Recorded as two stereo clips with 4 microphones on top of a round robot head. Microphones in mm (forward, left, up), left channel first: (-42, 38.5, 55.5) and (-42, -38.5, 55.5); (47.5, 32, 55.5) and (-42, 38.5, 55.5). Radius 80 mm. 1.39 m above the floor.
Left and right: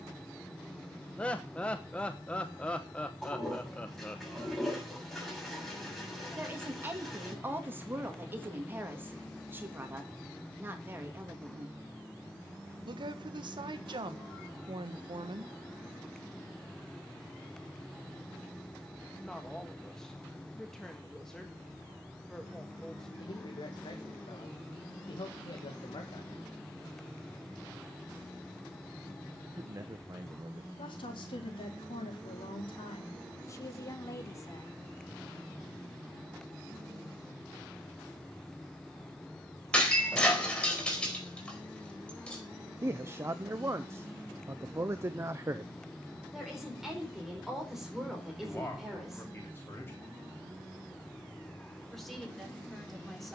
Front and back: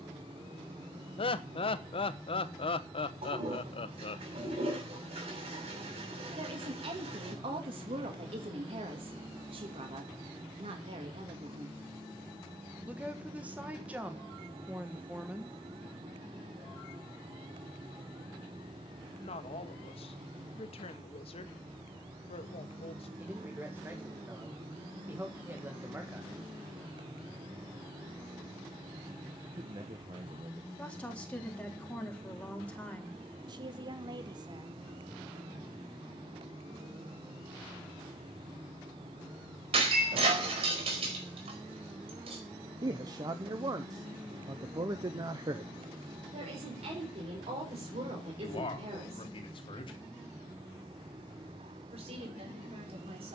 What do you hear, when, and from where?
1.2 s laughter: 10° left, 1.2 m
3.2 s a toilet flushing: 175° left, 6.5 m
6.3 s a woman speaking: 155° right, 2.5 m
12.8 s a woman speaking: 105° right, 1.5 m
19.2 s a woman speaking: 5° left, 1.4 m
23.2 s a man speaking: 110° left, 1.9 m
29.4 s a man speaking: 140° right, 1.1 m
30.8 s a woman speaking: 75° left, 4 m
33.5 s a woman speaking: 140° left, 2 m
39.7 s breaking glass: 165° left, 4 m
42.8 s a man speaking: 140° right, 0.9 m
46.3 s a woman speaking: 175° right, 4.5 m
48.4 s a man speaking: 20° left, 3.5 m
51.9 s a woman speaking: 175° left, 4.5 m